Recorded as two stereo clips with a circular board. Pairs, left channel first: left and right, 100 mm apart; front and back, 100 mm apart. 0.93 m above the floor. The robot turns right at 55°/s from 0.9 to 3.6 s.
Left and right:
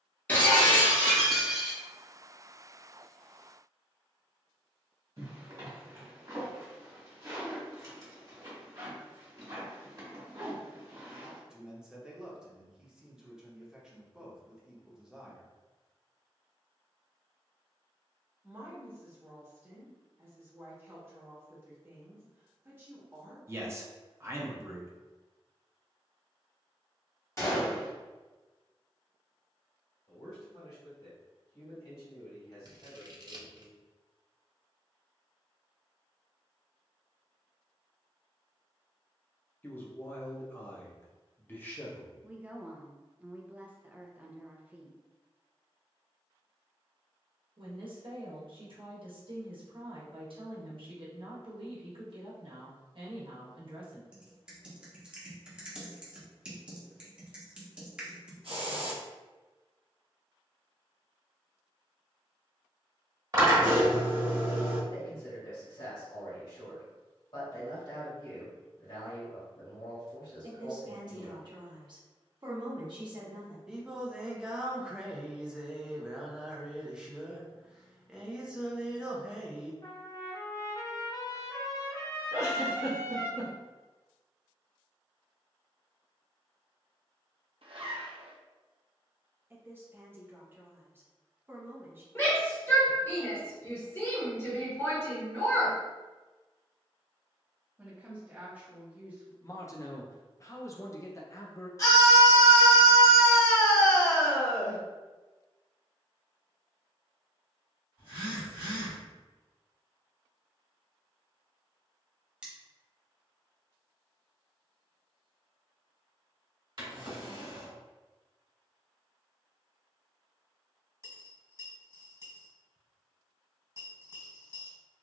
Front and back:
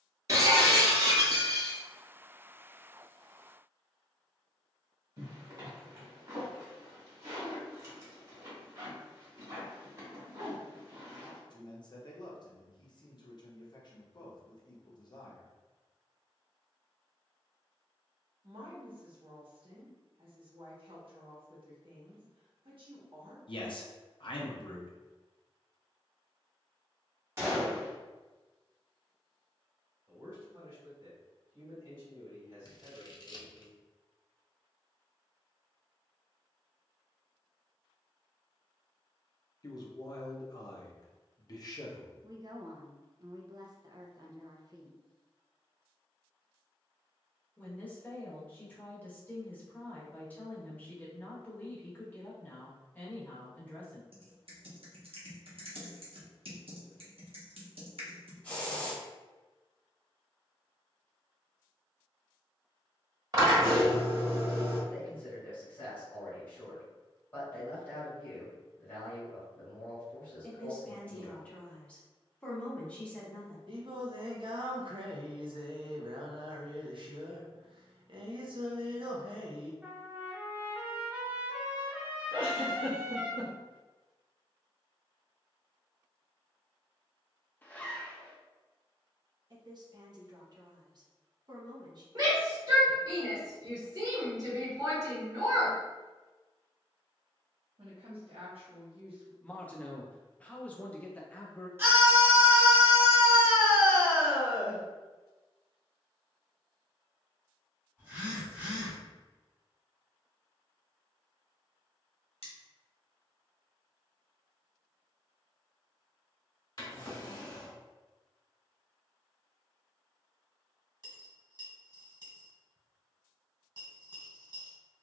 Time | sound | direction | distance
0.3 | breaking glass | 150° left | 1.1 m
5.2 | a zipper | 135° right | 1.3 m
11.5 | a man speaking | 10° right | 0.8 m
18.4 | a woman speaking | 155° right | 1.1 m
23.5 | a man speaking | 30° right | 0.5 m
27.4 | a gunshot | 130° left | 1.2 m
30.1 | a man speaking | 125° left | 1.6 m
32.6 | scissors | 45° right | 0.5 m
39.6 | a man speaking | 30° left | 0.7 m
42.2 | a woman speaking | 160° right | 0.5 m
47.6 | a woman speaking | 70° right | 1.1 m
54.1 | typing on a keyboard | 170° right | 0.8 m
58.4 | a hiss | 70° right | 1.2 m
63.3 | a drill | 140° right | 1.4 m
64.9 | a man speaking | 65° left | 1.7 m
70.4 | a woman speaking | 75° right | 1.1 m
73.7 | singing | 170° right | 0.5 m
79.8 | a trumpet | 110° left | 0.5 m
82.3 | a giggle | 150° right | 0.8 m
87.6 | a zipper | 70° right | 0.5 m
89.5 | a woman speaking | 150° right | 0.7 m
92.2 | a shout | 150° left | 1.4 m
97.8 | a woman speaking | 160° right | 1.2 m
99.4 | a man speaking | 65° left | 0.5 m
101.8 | a scream | 125° left | 1.1 m
108.0 | a phone buzzing | 115° left | 1.7 m
112.4 | cutlery clinking | 10° right | 0.9 m
116.8 | a drawer | 50° right | 1.3 m
121.0 | a dropped coin | 140° right | 1.6 m